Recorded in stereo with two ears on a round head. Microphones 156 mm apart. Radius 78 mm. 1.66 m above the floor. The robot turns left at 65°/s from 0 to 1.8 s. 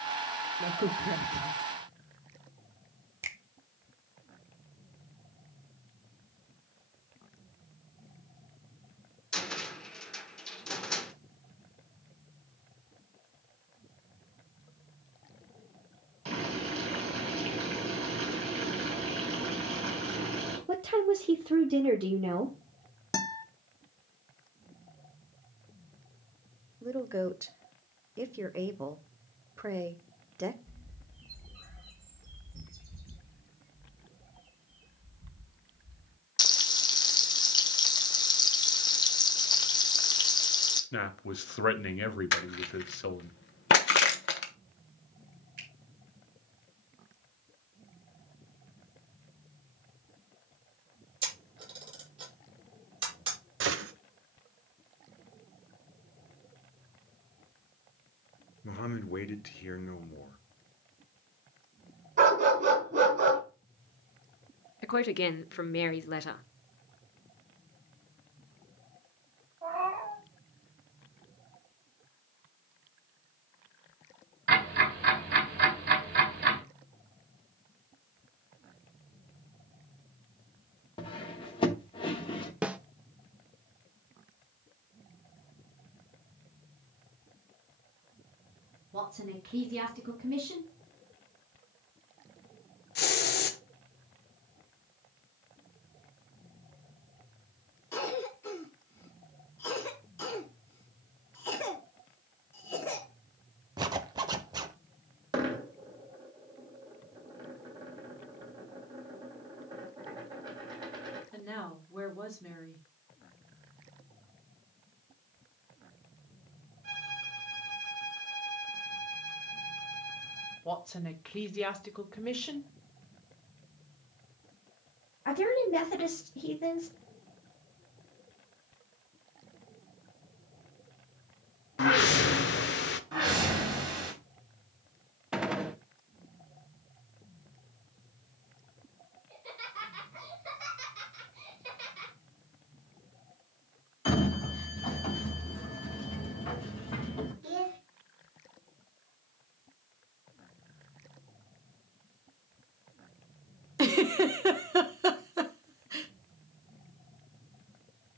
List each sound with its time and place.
0.6 s a crack: 50° right, 0.7 m; by 1.6 s 115° right, 0.7 m
3.2 s a finger snap: 15° right (ahead or behind), 0.6 m
9.3 s a cupboard door: 5° left (ahead or behind), 0.9 m
16.2 s boiling: 40° right (ahead or behind), 4 m
20.7 s a woman speaking: 30° right (ahead or behind), 0.9 m
23.1 s a guitar: 20° left (ahead or behind), 0.7 m
26.8 s a woman speaking: 15° right (ahead or behind), 0.8 m
30.7 s a bird: 55° right (ahead or behind), 5.5 m
36.4 s frying: 25° left (ahead or behind), 0.9 m
40.9 s a man speaking: 70° left (ahead or behind), 0.9 m
42.3 s crushing: 70° left (ahead or behind), 1.3 m
45.6 s a finger snap: 65° right (ahead or behind), 5 m
51.2 s a camera shutter: 30° right (ahead or behind), 5.5 m
53.6 s a gunshot: 80° right, 1.0 m
58.6 s a man speaking: 60° left (ahead or behind), 0.9 m
62.2 s a dog barking: 45° right (ahead or behind), 3.5 m
64.8 s a woman speaking: 60° left (ahead or behind), 0.6 m
69.6 s a cat meowing: 30° right (ahead or behind), 5 m
74.5 s ticking: 60° right (ahead or behind), 5 m
81.0 s cutlery clinking: 30° left (ahead or behind), 1.2 m
82.6 s a snare drum: 5° right (ahead or behind), 0.6 m
88.9 s a woman speaking: 55° right (ahead or behind), 2.5 m
93.0 s a hiss: 60° left (ahead or behind), 0.9 m
97.9 s a cough: 15° left (ahead or behind), 3.5 m
103.8 s a zipper: 25° right (ahead or behind), 0.8 m
105.3 s a dropped coin: 25° right (ahead or behind), 3.5 m
111.3 s a woman speaking: centre (ahead or behind), 2 m
116.8 s a violin: 60° right (ahead or behind), 4.5 m
120.7 s a woman speaking: 5° left (ahead or behind), 1.9 m
125.2 s a woman speaking: 50° left (ahead or behind), 1.5 m
131.8 s a whoosh: 70° left (ahead or behind), 0.9 m
133.1 s a whoosh: 25° right (ahead or behind), 4.5 m
135.3 s a gunshot: 5° right (ahead or behind), 0.6 m
139.3 s laughter: 65° right (ahead or behind), 5 m
144.1 s a sliding door: 30° left (ahead or behind), 2 m
147.4 s a child speaking: 75° right (ahead or behind), 1.4 m
153.8 s a giggle: 20° right (ahead or behind), 0.8 m